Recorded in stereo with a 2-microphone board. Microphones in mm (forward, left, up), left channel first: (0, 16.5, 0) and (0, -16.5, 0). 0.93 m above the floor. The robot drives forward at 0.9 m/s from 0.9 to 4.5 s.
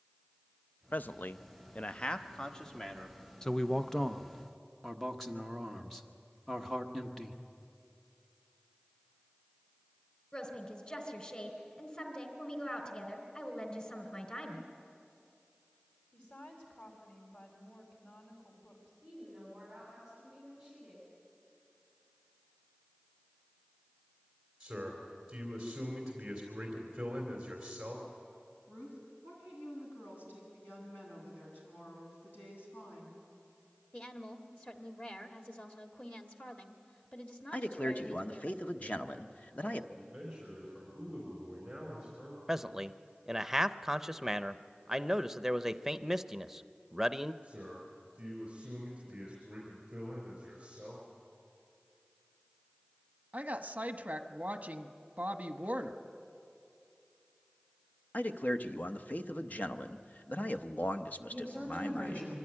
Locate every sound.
0.9 s a man speaking: 50° left (ahead or behind), 0.6 m; by 3.2 s 15° left (ahead or behind), 1.8 m
3.4 s a man speaking: 20° left (ahead or behind), 0.6 m; by 7.4 s 10° left (ahead or behind), 1.3 m
10.3 s a woman speaking: 30° left (ahead or behind), 3.5 m
16.1 s a woman speaking: 60° left (ahead or behind), 4.5 m
19.0 s a woman speaking: centre (ahead or behind), 7.5 m
24.6 s a man speaking: 15° right (ahead or behind), 3 m
28.7 s a woman speaking: 80° left, 9.5 m
33.9 s a woman speaking: 40° left (ahead or behind), 1.8 m
37.5 s a man speaking: 45° left (ahead or behind), 0.9 m
39.9 s a man speaking: centre (ahead or behind), 5 m
42.5 s a man speaking: 10° right (ahead or behind), 0.6 m
47.4 s a man speaking: 30° right (ahead or behind), 5 m
53.3 s a woman speaking: 45° right (ahead or behind), 1.1 m
58.1 s a man speaking: 55° left (ahead or behind), 0.8 m
61.3 s a woman speaking: 45° left (ahead or behind), 5.5 m